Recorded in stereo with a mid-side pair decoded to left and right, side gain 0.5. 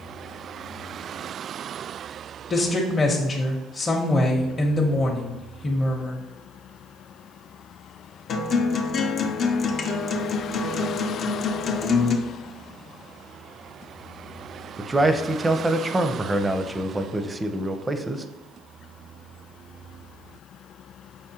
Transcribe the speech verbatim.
District messenger, some way in the morning, he murmured. The driest details had a charm for her now that she was likely to see the real places.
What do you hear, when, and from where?
2.5 s a woman speaking: 25° left, 0.8 m
8.3 s a guitar: 50° left, 0.6 m
14.8 s a man speaking: 25° right, 0.5 m